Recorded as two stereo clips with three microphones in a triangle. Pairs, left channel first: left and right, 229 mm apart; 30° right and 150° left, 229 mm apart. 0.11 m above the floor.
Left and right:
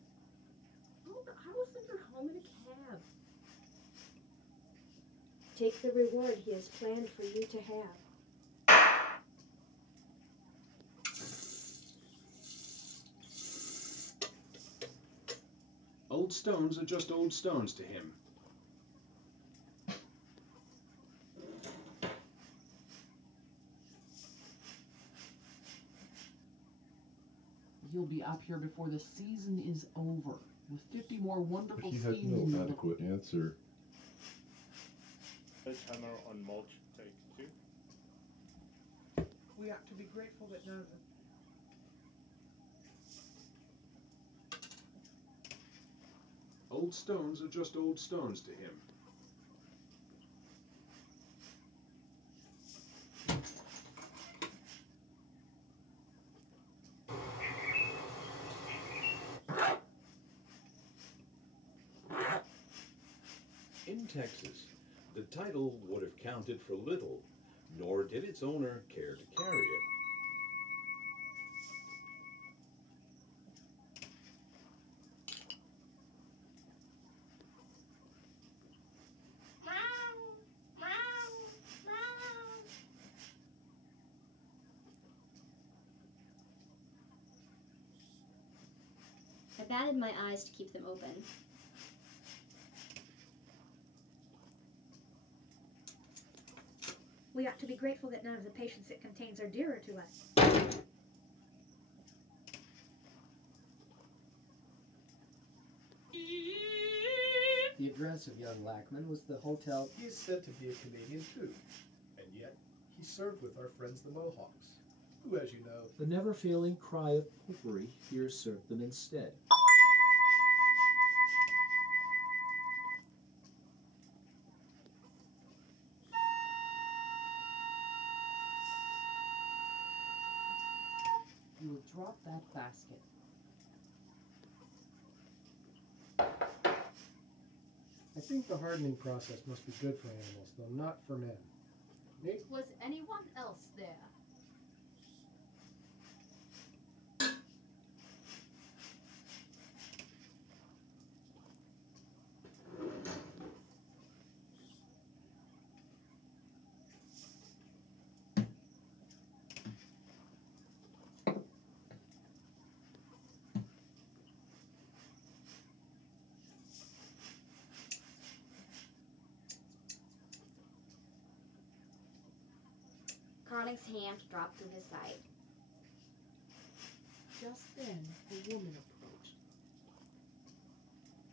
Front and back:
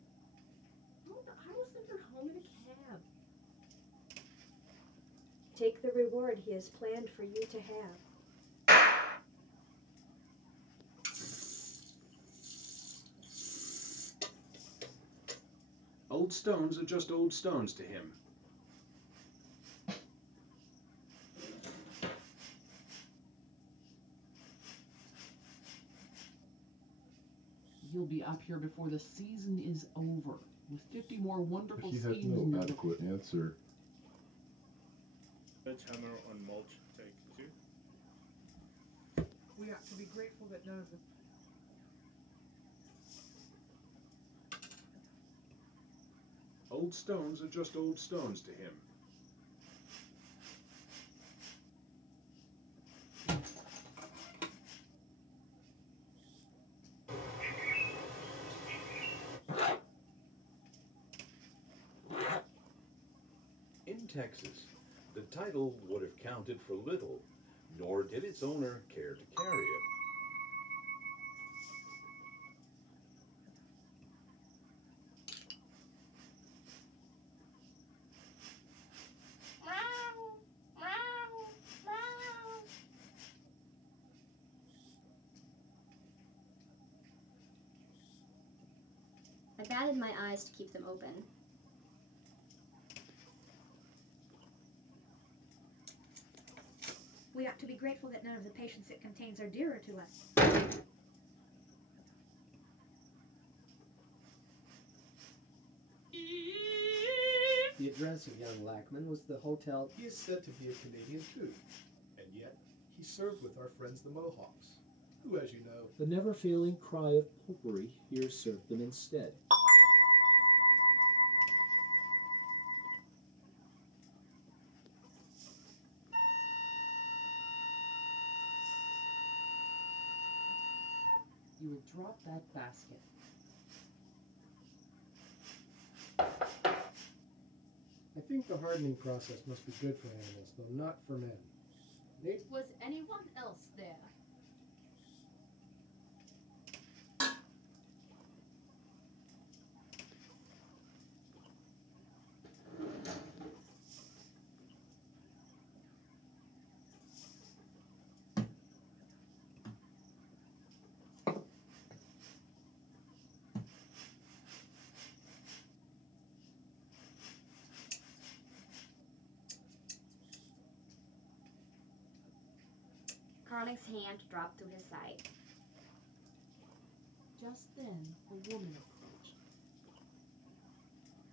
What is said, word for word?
I will send her home in a cab. Take the reward he has planned for you to have. Old stones are just old stones to him. He'll be up here before the season is over, with fifty more wonderful schemes. But he had no adequate answer. Sledgehammer on mulch, take two. We ought to be grateful that none of the Old stones are just old stones to him. In Texas, the title would have counted for little, nor did its owner care to carry it. I batted my eyes to keep them open. We ought to be grateful that none of the patients it contains are dearer to us. The address of young Lackman was the hotel. He is said to be a Canadian too, and yet he served with our friends the Mohawks, who, as you know... The never-failing cry of popery here served them instead. You will drop that basket. I think the hardening process must be good for animals, though not for men. Nate? Was anyone else there? Carling's hand dropped to his side. Just then, a woman approached.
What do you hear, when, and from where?
1.1 s a woman speaking: 20° right, 1.4 m
5.6 s a woman speaking: 35° left, 1.7 m
8.7 s a clap: 130° left, 1.4 m
11.0 s a running tap: 160° left, 1.7 m
14.2 s keys jangling: 5° left, 1.7 m
16.1 s a man speaking: 85° left, 1.2 m
19.9 s a snare drum: 55° left, 2.5 m
21.4 s a drawer: 60° right, 0.8 m
27.8 s a woman speaking: 25° left, 2 m
31.8 s a man speaking: 40° left, 2 m
35.7 s hammering: 170° left, 0.6 m
39.6 s a woman speaking: 130° left, 1.5 m
44.5 s a dropped coin: 20° left, 1.3 m
46.7 s a man speaking: 100° left, 1.0 m
53.3 s a thud: 70° left, 1.4 m
57.1 s a bird: 55° left, 2.0 m
59.5 s a zipper: 15° left, 1.0 m
63.9 s a man speaking: 50° left, 2 m
69.4 s a bell: 65° left, 2 m
75.3 s crushing: 10° left, 0.6 m
79.6 s a cat meowing: 60° left, 2 m
89.6 s a woman speaking: 85° left, 1.2 m
95.9 s tape being pulled: 150° left, 2.0 m
97.3 s a woman speaking: 5° left, 1.7 m
100.4 s a door slam: 45° left, 0.9 m
106.1 s singing: 30° left, 2.5 m
107.8 s a man speaking: 25° left, 2 m
110.0 s a man speaking: 160° left, 2 m
116.0 s a man speaking: 5° left, 1.9 m
119.5 s a bell: 100° left, 0.9 m
126.1 s a flute: 20° left, 1.3 m
131.6 s a woman speaking: 25° left, 2 m
136.2 s knocking: 65° left, 1.6 m
138.2 s a man speaking: 170° left, 1.8 m
142.5 s a woman speaking: 20° left, 2.5 m
147.2 s dishes clattering: 60° left, 2 m
152.4 s a drawer: 10° left, 1.6 m
158.4 s a thud: 40° left, 0.8 m
167.9 s scissors: 60° left, 2.5 m
173.5 s a woman speaking: 45° left, 1.1 m
177.4 s a woman speaking: 90° left, 1.8 m